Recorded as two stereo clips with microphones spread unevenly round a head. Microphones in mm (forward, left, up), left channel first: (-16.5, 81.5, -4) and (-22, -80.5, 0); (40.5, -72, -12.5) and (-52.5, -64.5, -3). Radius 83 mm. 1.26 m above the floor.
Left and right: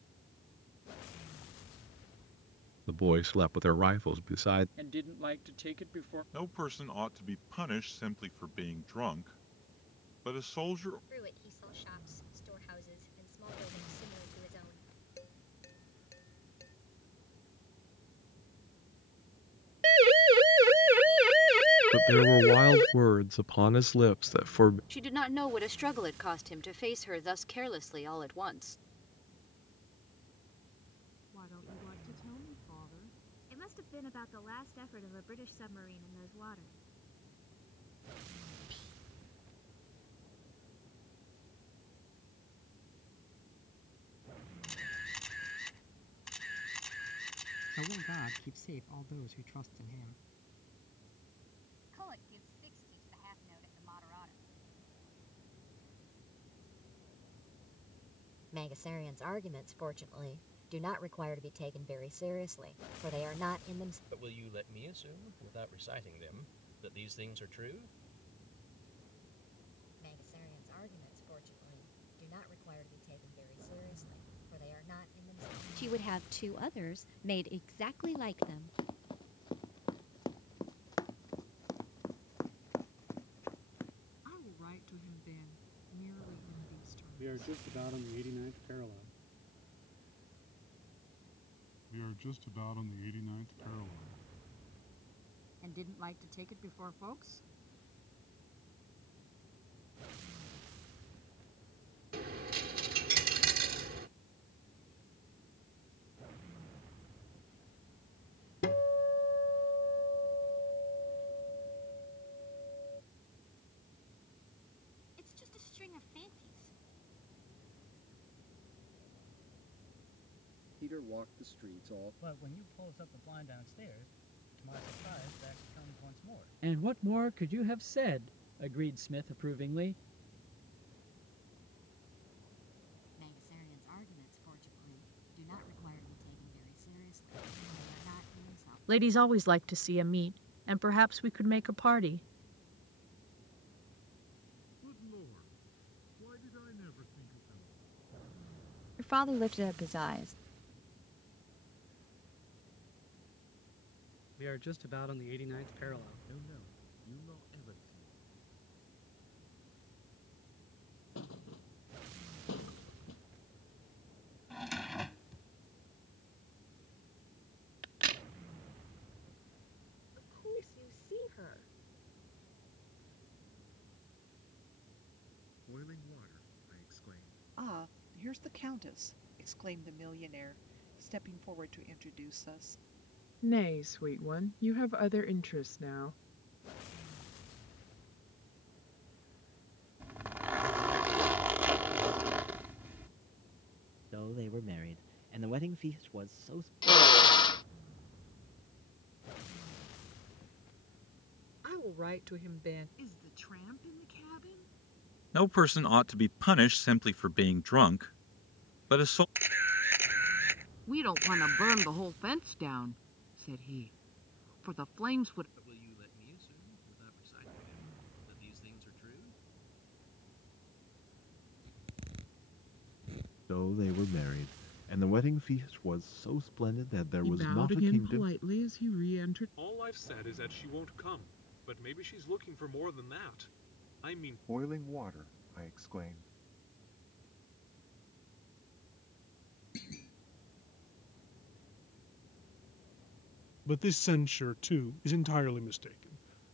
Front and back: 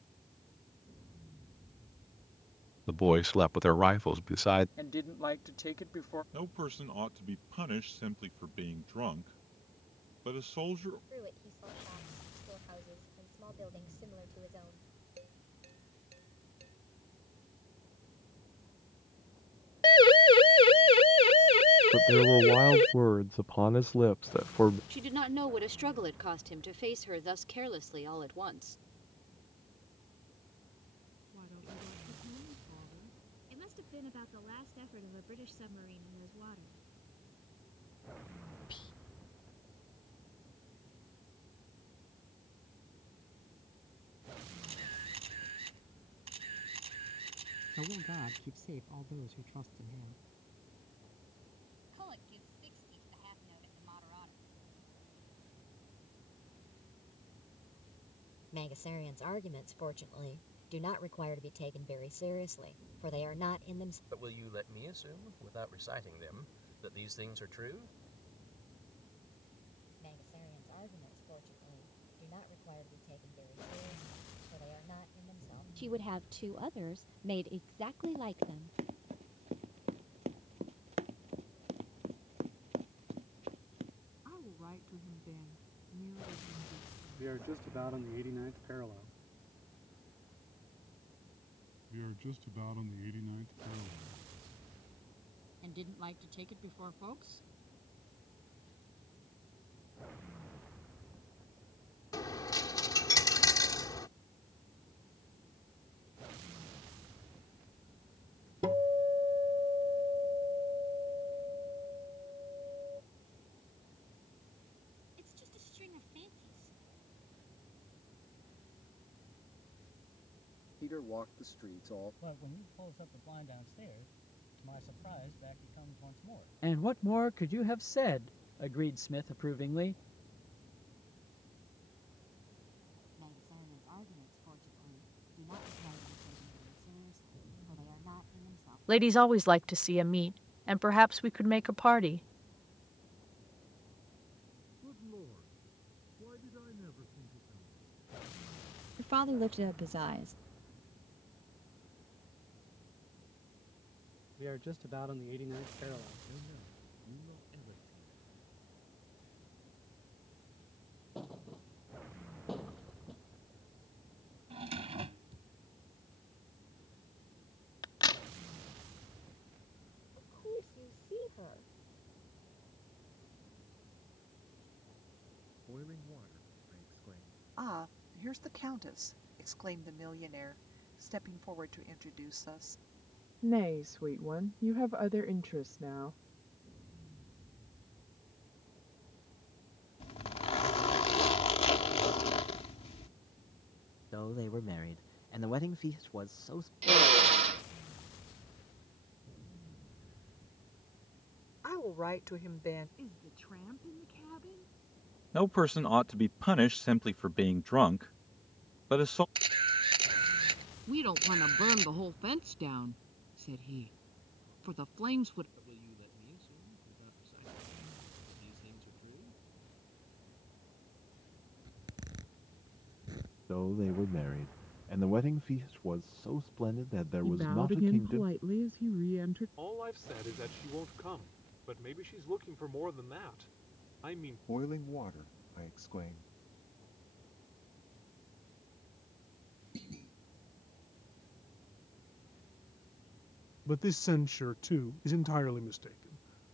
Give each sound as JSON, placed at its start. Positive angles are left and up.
{"t": 2.9, "sound": "a man speaking", "azimuth_deg": -90}
{"t": 4.8, "sound": "a woman speaking", "azimuth_deg": -55}
{"t": 6.3, "sound": "a man speaking", "azimuth_deg": 180}
{"t": 11.1, "sound": "a woman speaking", "azimuth_deg": 110}
{"t": 15.2, "sound": "dishes clattering", "azimuth_deg": 160}
{"t": 19.8, "sound": "a siren", "azimuth_deg": -40}
{"t": 21.9, "sound": "a man speaking", "azimuth_deg": 75}
{"t": 24.9, "sound": "a woman speaking", "azimuth_deg": 180}
{"t": 31.3, "sound": "a woman speaking", "azimuth_deg": 155}
{"t": 33.5, "sound": "a woman speaking", "azimuth_deg": 165}
{"t": 38.7, "sound": "whispering", "azimuth_deg": -30}
{"t": 44.6, "sound": "a camera shutter", "azimuth_deg": 175}
{"t": 47.7, "sound": "a man speaking", "azimuth_deg": 130}
{"t": 51.9, "sound": "a woman speaking", "azimuth_deg": -165}
{"t": 58.5, "sound": "a woman speaking", "azimuth_deg": -5}
{"t": 64.1, "sound": "a man speaking", "azimuth_deg": -135}
{"t": 70.0, "sound": "a woman speaking", "azimuth_deg": 50}
{"t": 75.8, "sound": "a woman speaking", "azimuth_deg": 120}
{"t": 78.0, "sound": "running footsteps", "azimuth_deg": 150}
{"t": 84.2, "sound": "a woman speaking", "azimuth_deg": 100}
{"t": 87.2, "sound": "a man speaking", "azimuth_deg": -130}
{"t": 91.9, "sound": "a man speaking", "azimuth_deg": 140}
{"t": 95.6, "sound": "a woman speaking", "azimuth_deg": -165}
{"t": 102.1, "sound": "a dropped coin", "azimuth_deg": -55}
{"t": 108.6, "sound": "a guitar", "azimuth_deg": 115}
{"t": 115.2, "sound": "a woman speaking", "azimuth_deg": 170}
{"t": 120.8, "sound": "a man speaking", "azimuth_deg": -55}
{"t": 122.2, "sound": "a man speaking", "azimuth_deg": 45}
{"t": 126.6, "sound": "a man speaking", "azimuth_deg": -55}
{"t": 133.2, "sound": "a woman speaking", "azimuth_deg": 110}
{"t": 138.9, "sound": "a woman speaking", "azimuth_deg": -100}
{"t": 144.8, "sound": "a man speaking", "azimuth_deg": 100}
{"t": 149.0, "sound": "a woman speaking", "azimuth_deg": -175}
{"t": 154.4, "sound": "a man speaking", "azimuth_deg": 105}
{"t": 156.3, "sound": "a man speaking", "azimuth_deg": 150}
{"t": 161.2, "sound": "a thud", "azimuth_deg": 85}
{"t": 164.5, "sound": "a drawer", "azimuth_deg": 180}
{"t": 167.8, "sound": "a crack", "azimuth_deg": -45}
{"t": 170.2, "sound": "a woman speaking", "azimuth_deg": 55}
{"t": 175.7, "sound": "a man speaking", "azimuth_deg": 95}
{"t": 177.6, "sound": "a woman speaking", "azimuth_deg": -135}
{"t": 183.4, "sound": "a woman speaking", "azimuth_deg": 105}
{"t": 190.0, "sound": "a zipper", "azimuth_deg": -15}
{"t": 194.1, "sound": "a man speaking", "azimuth_deg": -45}
{"t": 196.8, "sound": "a drill", "azimuth_deg": 150}
{"t": 201.6, "sound": "a woman speaking", "azimuth_deg": -65}
{"t": 203.0, "sound": "a woman speaking", "azimuth_deg": 80}
{"t": 205.3, "sound": "a man speaking", "azimuth_deg": 85}
{"t": 209.3, "sound": "a camera shutter", "azimuth_deg": -170}
{"t": 210.9, "sound": "a woman speaking", "azimuth_deg": -175}
{"t": 215.6, "sound": "a man speaking", "azimuth_deg": 125}
{"t": 221.7, "sound": "a zipper", "azimuth_deg": -145}
{"t": 223.5, "sound": "a man speaking", "azimuth_deg": 90}
{"t": 227.2, "sound": "a woman speaking", "azimuth_deg": 95}
{"t": 229.6, "sound": "a man speaking", "azimuth_deg": 95}
{"t": 234.5, "sound": "a man speaking", "azimuth_deg": -10}
{"t": 239.8, "sound": "a clunk", "azimuth_deg": 120}
{"t": 243.7, "sound": "a man speaking", "azimuth_deg": 45}